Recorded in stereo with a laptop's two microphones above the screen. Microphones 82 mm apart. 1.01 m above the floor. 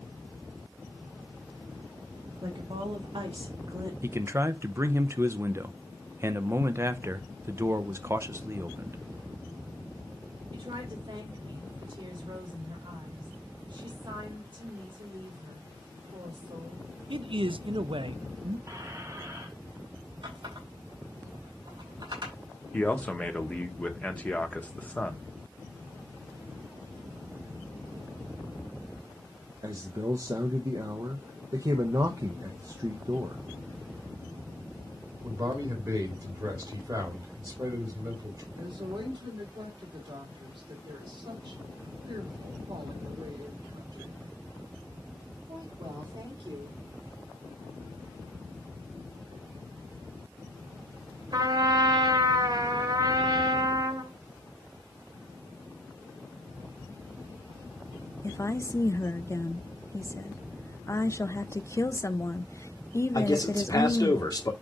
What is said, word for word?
like a ball of ice glint. He contrived to bring him to his window, and a moment after, the door was cautiously opened. He tried to thank me, tears rose in her eyes. She signed to me to leave her, poor soul. It is, in a way. He also made a league with Antiochus the Son. As the bell sounded the hour, there came a knocking at the street door. When Bobby had bathed and dressed, he found, in spite of his mental... It has always been neglected the doctors that there is such fearful falling away in the country. Quite well, thank you. If I see her again, he said, I shall have to kill someone, even I guess if it it's is passed only... over.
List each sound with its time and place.
2.4 s a woman speaking: 60° right (ahead or behind), 2 m; by 3.9 s 50° right (ahead or behind), 2 m
4.0 s a man speaking: 30° right (ahead or behind), 0.5 m
10.5 s a woman speaking: 65° right (ahead or behind), 3.5 m
17.1 s a man speaking: 75° right (ahead or behind), 0.5 m
18.7 s a squeak: 35° right (ahead or behind), 2 m
20.2 s a running tap: 60° right (ahead or behind), 3.5 m
22.7 s a man speaking: 20° left (ahead or behind), 0.8 m
29.6 s a man speaking: 40° right (ahead or behind), 0.7 m
35.2 s a man speaking: 45° right (ahead or behind), 2 m
38.6 s a woman speaking: 60° right (ahead or behind), 2.5 m
45.4 s a woman speaking: 60° right (ahead or behind), 3 m
51.3 s a trumpet: 55° right (ahead or behind), 1.7 m
58.2 s a woman speaking: 35° left (ahead or behind), 0.7 m
63.1 s a man speaking: 45° left (ahead or behind), 2 m